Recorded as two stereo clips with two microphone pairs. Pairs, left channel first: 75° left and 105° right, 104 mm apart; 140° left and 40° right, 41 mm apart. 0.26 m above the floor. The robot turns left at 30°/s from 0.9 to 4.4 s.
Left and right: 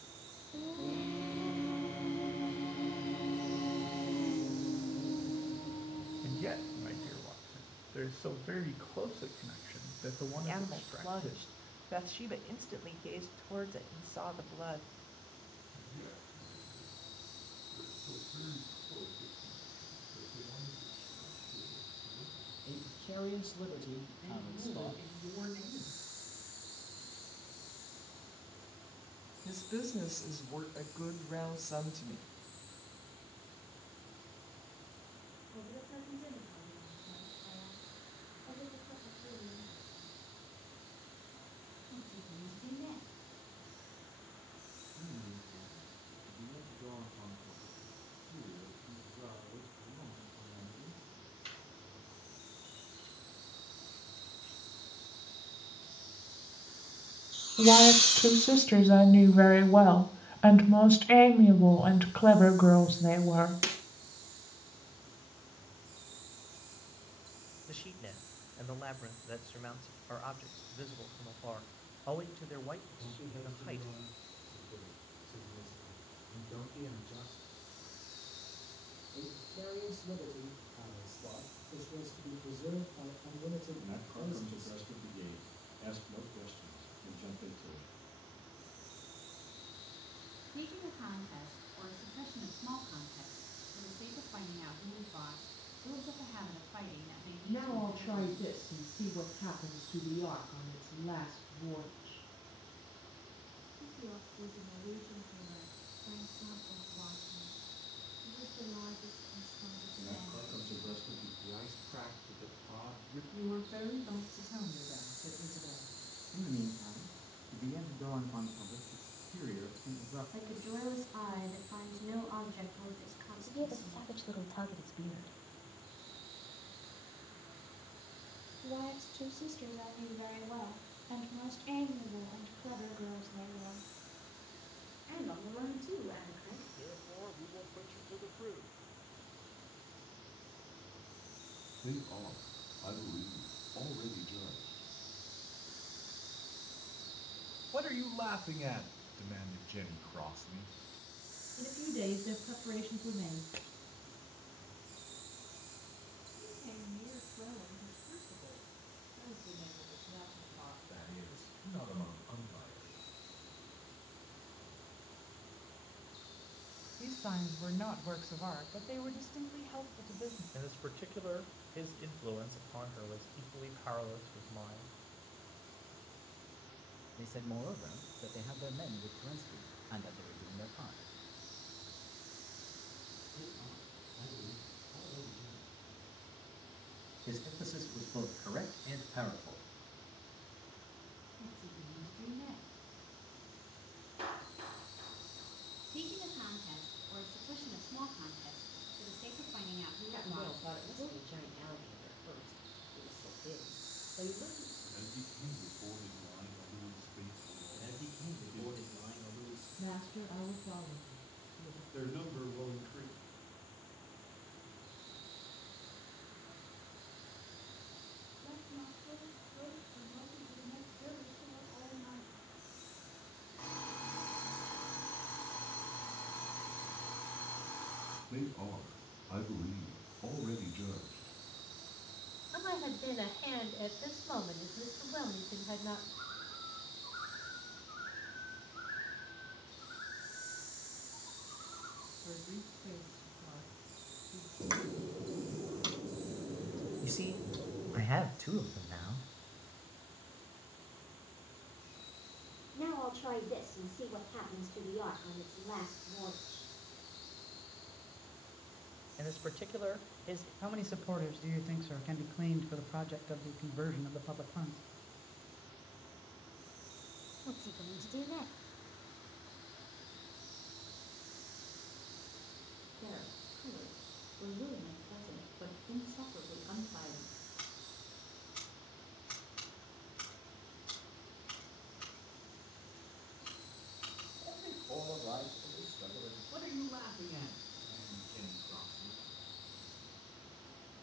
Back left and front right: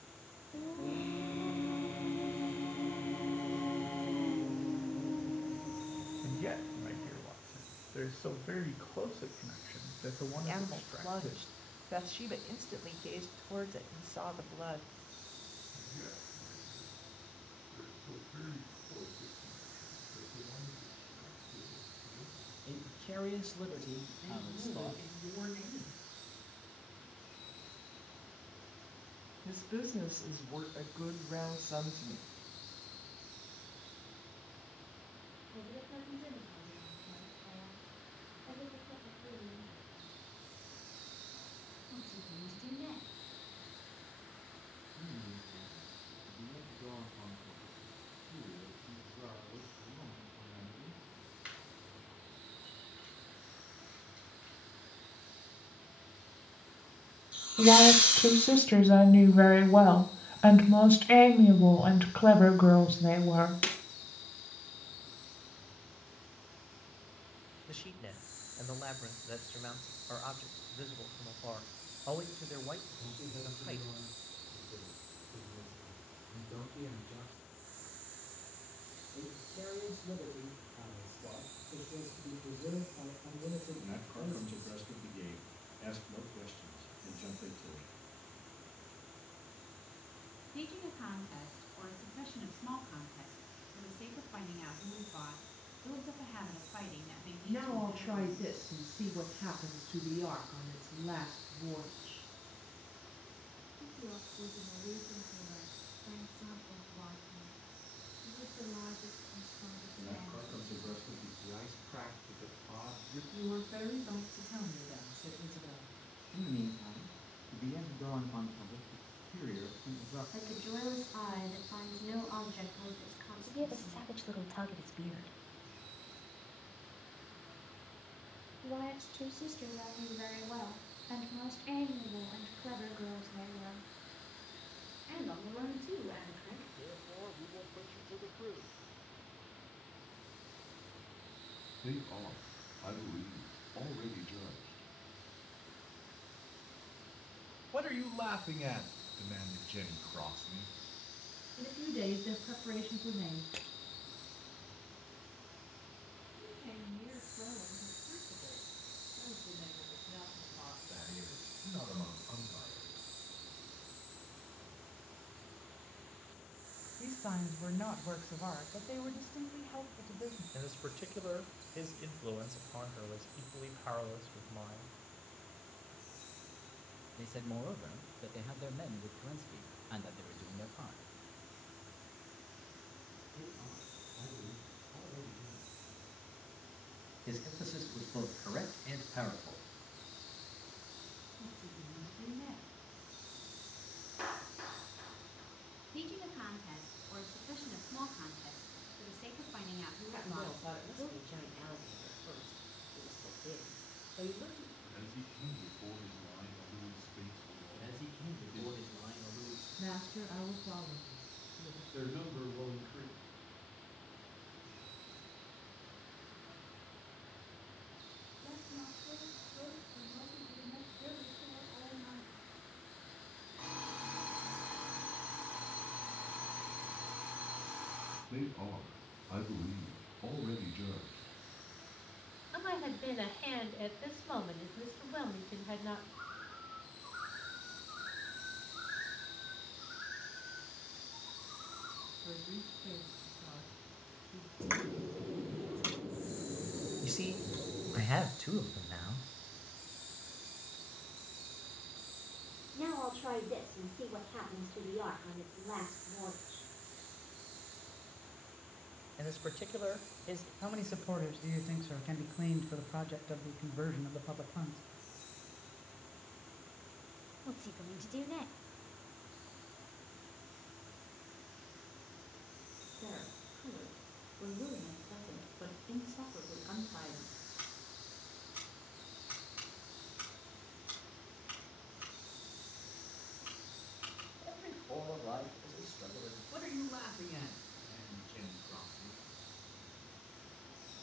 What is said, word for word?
And yet, my dear Watson, there is so very close a connection that the one the animal plunged. Bathsheba instantly gazed towards it and saw the blood. And yet, there is so very close a connection that the one that is a precarious liberty, Collins thought. In your name. His business is worth a good round sum to me. What's he going to do next? In the meantime,你要去装房子，是你知道我希望你做哪里？Wyatt's two sisters I knew very well, and most amiable and clever girls they were. The sheep net and the labyrinth that surmounts it are objects visible from afar, owing to their whiteness and the height. Don't be unjust. A precarious liberty, Collins thought, which was to be preserved by unlimited Matt Carr comes abreast of the gate, asked no questions, and jumped into it. Staging a contest, or a succession of small contests, for the sake of finding out who is boss, builds up a habit of fighting that may lead Now to I'll try this and see what happens to the Ark on its last voyage. Antioch was a Norwegian sailor, grandson of Viking. He was the largest and strongest man. Matt Carr comes abreast of the, the ice cracked with a pod. You were very right to tell me then, said Isabel. In the meantime, he began to dawn upon the public the superior Saint Lazare. Like a joyless eye that finds no object worth its constancy. He had a savage little tug at his beard. Wyatt's two sisters I knew very well, and most amiable and clever girls they were. And on the run too, added Frank. Therefore, we will put you to the proof. They are, I believe, already judged. What are you laughing at? Demanded Jenny crossly. In a few days, their preparations were made. He came near throwing his crucible, assuming it was mountaintop. That is, not among umpires. These signs were not works of art, but they were distinctly helpful to business. In this particular, his influence upon her was equally powerless with mine. They said, moreover, that they had their men with Kerensky, and that they were doing their part. They are, I believe, already judged. His emphasis was both correct and powerful. What's he going to do next? Staging a contest, or a succession of small contests, for the sake of finding out who was boss. Captain Bell thought it must be a giant alligator at first. It was so big. But he looked at But as he came before his line, a Louis face alone. But as he came before his, his line, a Louis. Master, I will follow you. Their number will increase. Left nostrils, throat, and muscles of the neck very sore all night. They are, I believe, already judged. I might have been a hand at this moment if Mister Wilmington had not... For a brief space, she thought. She... You see, I have two of them now. Now I'll try this and see what happens to the Ark on its last voyage. In this particular, his... How many supporters do you think, sir, can be claimed for the project of the conversion of the public funds? What's he going to do next? Sarah colored, was willing and pleasant, but insufferably untidy. Every form of life is a struggle. What are you laughing at? Demanded Jenny crossly.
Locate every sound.
0.5 s singing: 175° left, 1.0 m; by 7.2 s 70° left, 1.0 m
6.2 s a man speaking: 175° right, 1.0 m
10.4 s a woman speaking: 40° right, 1.0 m
15.7 s a man speaking: 90° right, 7.5 m
22.7 s a man speaking: 70° left, 1.9 m
24.2 s a man speaking: 150° right, 4 m
29.4 s a woman speaking: 15° right, 2 m
35.5 s a woman speaking: 15° right, 6 m
41.9 s a woman speaking: 50° left, 6.5 m
45.0 s a man speaking: 95° right, 5.5 m
51.5 s laughter: 95° right, 4.5 m
57.6 s a woman speaking: 140° left, 1.1 m
63.6 s a snare drum: 165° right, 1.3 m
67.7 s a man speaking: 130° left, 0.9 m
73.0 s a man speaking: 10° right, 8 m
79.1 s a man speaking: 50° right, 5 m
83.8 s a man speaking: 130° right, 4.5 m
90.5 s a woman speaking: 155° right, 3 m
97.5 s a woman speaking: 35° left, 3.5 m
103.8 s a woman speaking: 110° right, 6.5 m
110.0 s a man speaking: 75° right, 7 m
111.4 s a man speaking: 105° right, 6.5 m
113.3 s a woman speaking: 50° right, 3.5 m
116.3 s a man speaking: 160° right, 2 m
120.3 s a woman speaking: 155° right, 4.5 m
123.5 s a woman speaking: 75° left, 1.5 m
128.6 s a woman speaking: 110° right, 4 m
135.1 s a woman speaking: 45° right, 5.5 m
136.8 s a man speaking: 5° right, 1.1 m
141.8 s a man speaking: 95° left, 1.9 m
147.7 s a man speaking: 60° right, 1.6 m
151.6 s a woman speaking: 130° right, 3 m
153.5 s crushing: 85° right, 0.8 m
156.4 s a woman speaking: 90° right, 4.5 m
160.9 s a man speaking: 15° left, 7.5 m
167.0 s a woman speaking: 150° left, 1.1 m
170.5 s a man speaking: 60° right, 0.9 m
177.2 s a man speaking: 75° right, 1.1 m
183.3 s a man speaking: 85° right, 8.5 m
187.3 s a man speaking: 150° right, 2 m
191.4 s a woman speaking: 125° right, 4 m
194.2 s a clap: 110° right, 7 m
195.9 s a woman speaking: 115° right, 3 m
200.1 s a woman speaking: 105° right, 7 m
204.8 s a man speaking: 145° right, 4 m
207.7 s a man speaking: 105° right, 7 m
209.8 s a woman speaking: 50° left, 2.5 m
211.9 s a man speaking: 15° right, 5.5 m
218.4 s a woman speaking: 25° right, 7 m
223.6 s an alarm clock: 10° left, 2.5 m
228.3 s a man speaking: 35° right, 3 m
232.5 s a woman speaking: 115° left, 2 m
236.1 s a bird: 15° left, 7.5 m
242.2 s a woman speaking: 135° right, 3 m
244.6 s a pop: 55° right, 1.1 m
247.0 s a man speaking: 70° right, 1.0 m
252.7 s a woman speaking: 15° left, 7 m
259.2 s a man speaking: 170° right, 0.9 m
260.6 s a man speaking: 175° right, 1.3 m
267.4 s a woman speaking: 55° left, 1.0 m
273.0 s a woman speaking: 130° right, 6 m
277.6 s scissors: straight ahead, 7 m
284.4 s a man speaking: 130° right, 6 m
286.5 s a man speaking: 145° right, 4.5 m